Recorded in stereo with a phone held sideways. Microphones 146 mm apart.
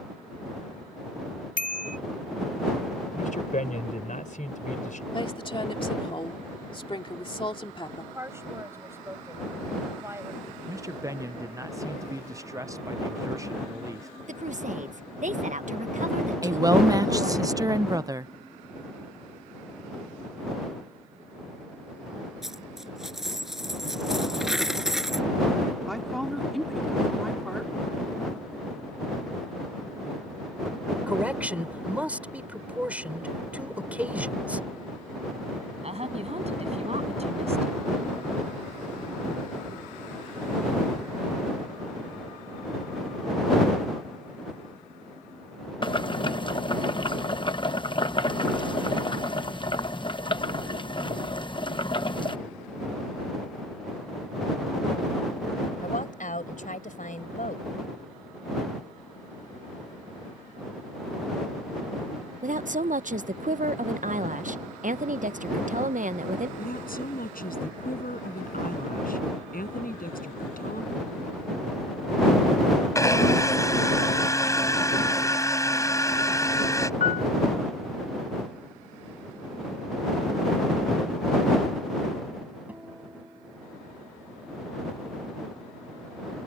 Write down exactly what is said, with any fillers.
Mister Benyon did not seem to be distracted. Place the turnips in whole, sprinkle with salt and pepper. Harsh words were spoken violently. Mister Benyon did not seem to be distressed by the exertion of the lease. The Crusades, they set out to recover the A well-matched sister and brother. I call her impudent for my part. Correction must be proportioned to occasions. I'll help you hunt it if you want me to, mister. I walked out and tried to find the boat. Without so much as the quiver of an eyelash, Anthony Dexter could tell a man that within... Without so much as the quiver of an eyelash, Anthony Dexter could tell a man...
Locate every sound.
1.6 s a bicycle bell: 80° left
3.1 s a man speaking: 65° left (ahead or behind)
5.1 s a woman speaking: 35° left (ahead or behind)
8.1 s a woman speaking: 20° right (ahead or behind)
10.7 s a man speaking: 20° right (ahead or behind)
14.3 s a woman speaking: 60° right (ahead or behind)
16.4 s a woman speaking: 25° right (ahead or behind)
22.4 s a dropped coin: 5° right (ahead or behind)
25.9 s a woman speaking: centre (ahead or behind)
31.1 s a man speaking: 10° right (ahead or behind)
35.8 s a woman speaking: 45° right (ahead or behind)
45.8 s boiling: 35° left (ahead or behind)
55.8 s a woman speaking: 65° left (ahead or behind)
62.4 s a woman speaking: 65° right (ahead or behind)
66.6 s a woman speaking: 80° left
73.0 s a blender: 20° left (ahead or behind)
77.0 s a piano: 60° left (ahead or behind)
82.7 s a guitar: 10° right (ahead or behind)